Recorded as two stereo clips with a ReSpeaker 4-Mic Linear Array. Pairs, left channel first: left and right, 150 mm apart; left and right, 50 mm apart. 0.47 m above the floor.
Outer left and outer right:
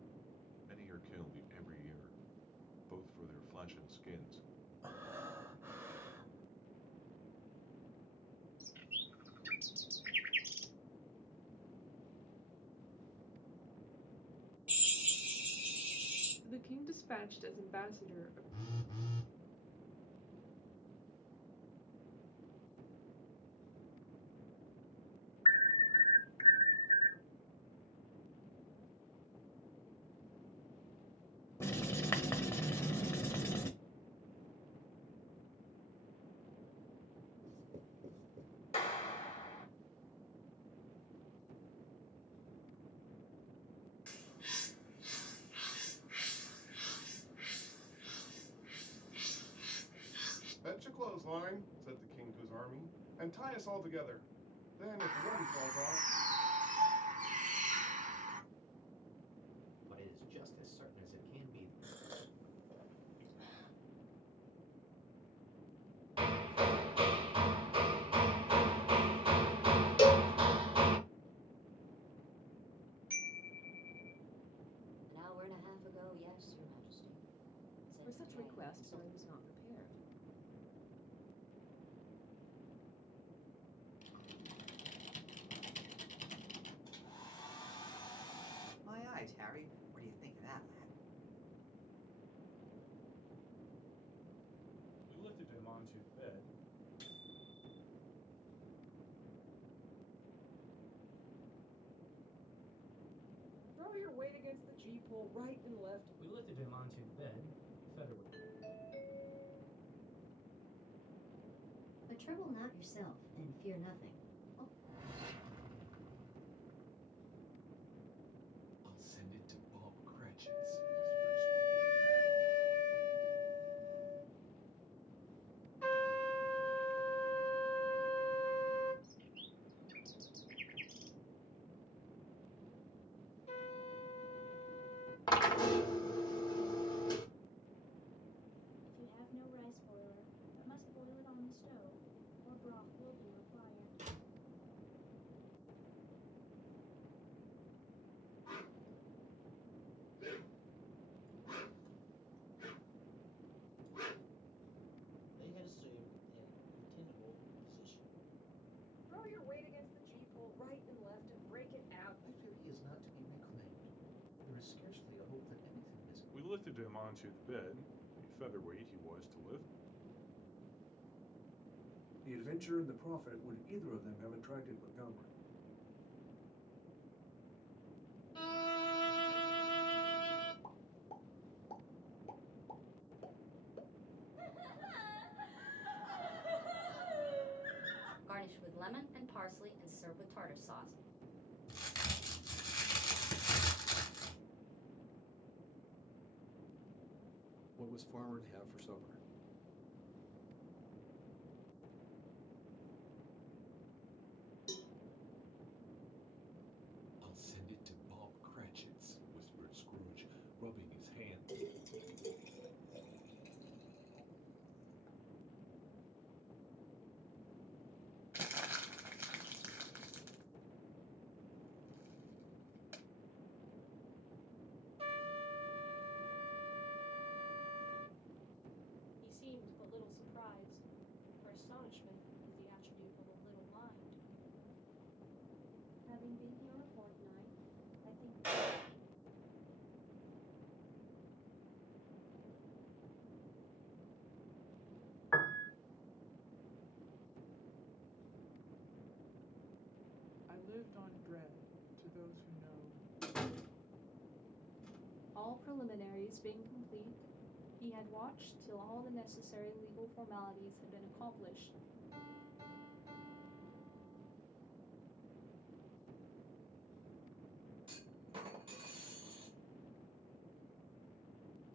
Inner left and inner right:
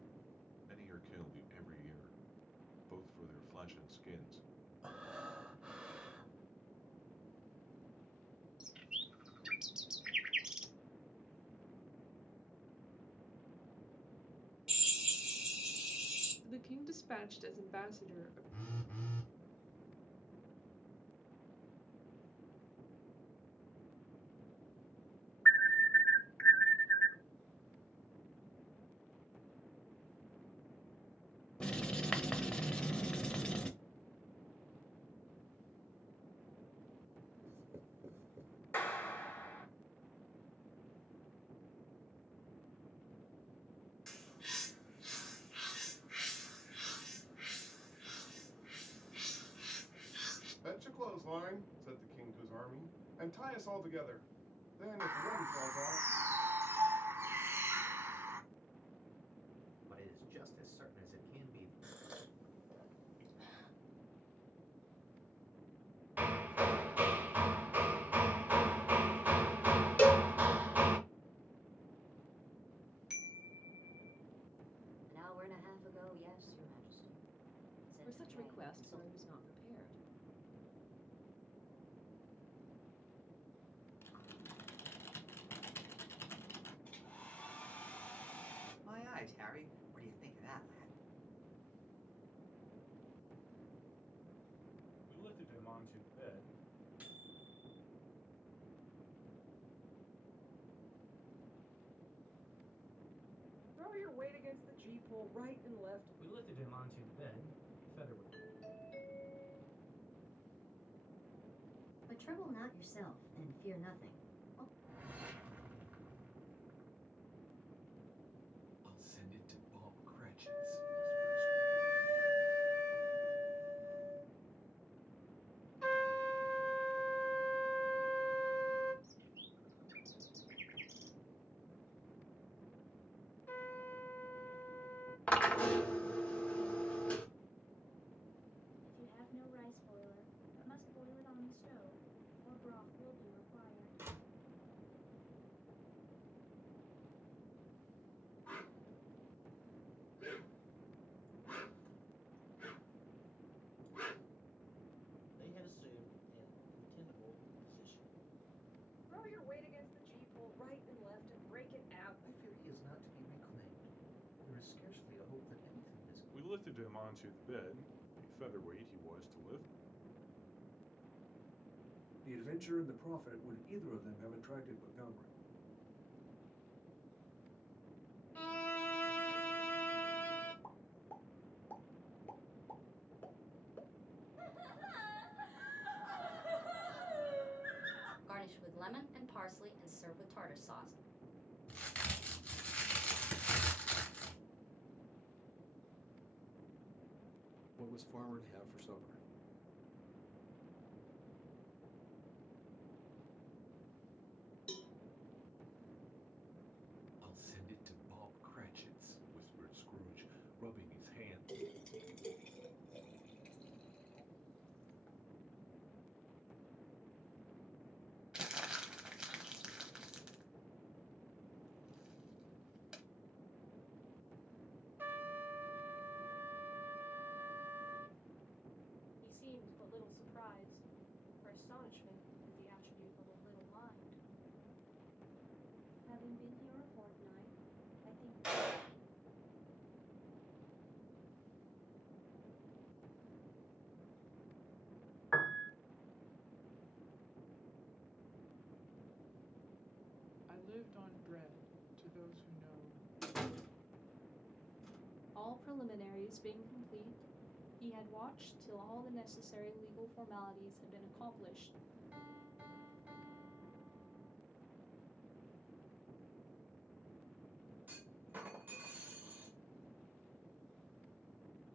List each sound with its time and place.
0.7 s a man speaking: 5° right (ahead or behind), 1.0 m
4.8 s breathing: 15° right (ahead or behind), 0.8 m
8.6 s a bird: 15° right (ahead or behind), 0.7 m
14.7 s a drill: 10° right (ahead or behind), 2 m
16.4 s a woman speaking: 10° left (ahead or behind), 0.9 m
18.5 s a phone buzzing: 30° left (ahead or behind), 2.5 m
25.4 s an alarm: 40° left (ahead or behind), 0.7 m
31.6 s writing: 20° left (ahead or behind), 0.9 m
37.4 s writing: 55° right (ahead or behind), 1.3 m
38.7 s a clap: 45° left (ahead or behind), 1.8 m
44.1 s a bird: 10° left (ahead or behind), 1.0 m
50.6 s a man speaking: centre (ahead or behind), 1.8 m
55.0 s a bird: 60° right (ahead or behind), 0.6 m
59.9 s a man speaking: 45° right (ahead or behind), 1.4 m
61.8 s a gasp: 15° right (ahead or behind), 2.5 m
66.2 s hammering: 40° right (ahead or behind), 0.9 m
70.0 s a cowbell: 35° left (ahead or behind), 1.7 m
73.1 s a chime: 15° right (ahead or behind), 2 m
75.1 s a woman speaking: 35° right (ahead or behind), 1.3 m
78.0 s a woman speaking: 20° left (ahead or behind), 0.8 m
84.0 s typing on a keyboard: 60° left (ahead or behind), 0.7 m
86.8 s a hair dryer: 30° left (ahead or behind), 2.5 m
88.8 s a man speaking: 20° right (ahead or behind), 1.3 m
95.1 s a man speaking: 35° left (ahead or behind), 2.0 m
97.0 s a microwave: 30° right (ahead or behind), 2.5 m
103.8 s a woman speaking: 40° right (ahead or behind), 1.3 m
106.2 s a man speaking: 30° left (ahead or behind), 2.5 m
108.3 s a doorbell: 20° left (ahead or behind), 1.9 m
112.1 s a woman speaking: 50° left (ahead or behind), 1.8 m
114.7 s a whoosh: 35° right (ahead or behind), 2 m
118.8 s a man speaking: 30° right (ahead or behind), 2 m
120.5 s a flute: 60° right (ahead or behind), 1.3 m
125.8 s a trumpet: 10° left (ahead or behind), 2.5 m
129.0 s a bird: 80° right, 1.1 m
133.5 s a trumpet: 45° left (ahead or behind), 0.5 m
135.3 s a drill: 30° left (ahead or behind), 1.3 m
138.8 s a woman speaking: 35° left (ahead or behind), 2.0 m
144.0 s a door slam: 55° right (ahead or behind), 0.9 m
148.5 s a whoosh: 30° left (ahead or behind), 1.8 m
155.4 s a man speaking: 40° left (ahead or behind), 1.7 m
159.1 s a woman speaking: 25° left (ahead or behind), 1.6 m
162.2 s a man speaking: 35° left (ahead or behind), 2 m
166.3 s a man speaking: centre (ahead or behind), 0.8 m
172.2 s a man speaking: centre (ahead or behind), 2.0 m
178.3 s a violin: 35° left (ahead or behind), 1.3 m
180.6 s a pop: 40° left (ahead or behind), 1.0 m
184.4 s laughter: 25° right (ahead or behind), 1.6 m
188.3 s a woman speaking: 10° right (ahead or behind), 1.9 m
191.7 s a crack: 25° left (ahead or behind), 2.5 m
197.8 s a man speaking: centre (ahead or behind), 0.8 m
204.7 s a cowbell: 25° left (ahead or behind), 0.9 m
207.2 s a man speaking: 40° right (ahead or behind), 1.2 m
211.5 s a splash: 20° left (ahead or behind), 1.0 m
218.3 s crumpling: 15° right (ahead or behind), 1.0 m
225.0 s a trumpet: 40° right (ahead or behind), 0.5 m
229.2 s a woman speaking: 45° left (ahead or behind), 1.8 m
236.1 s a woman speaking: 20° right (ahead or behind), 1.8 m
238.4 s a gunshot: 15° right (ahead or behind), 2 m
245.3 s a piano: 10° left (ahead or behind), 0.9 m
250.5 s a woman speaking: 20° right (ahead or behind), 0.7 m
253.2 s a door slam: 5° left (ahead or behind), 1.0 m
255.3 s a woman speaking: 15° left (ahead or behind), 0.7 m
262.1 s a piano: 25° right (ahead or behind), 2.5 m
267.9 s a clunk: 35° right (ahead or behind), 1.9 m